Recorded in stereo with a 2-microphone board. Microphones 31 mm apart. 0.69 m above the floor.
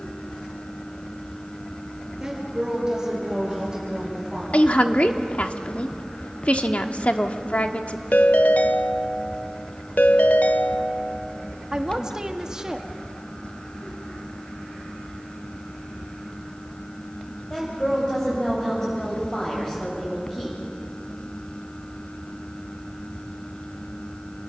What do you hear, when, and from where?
2.2 s a woman speaking: 10° right (ahead or behind), 9.5 m; by 4.4 s 20° right (ahead or behind), 10 m
4.5 s a woman speaking: 40° left (ahead or behind), 1.3 m
8.1 s a ringtone: 70° left (ahead or behind), 1.0 m
11.7 s a woman speaking: 25° right (ahead or behind), 1.3 m
17.5 s a woman speaking: 15° left (ahead or behind), 4.5 m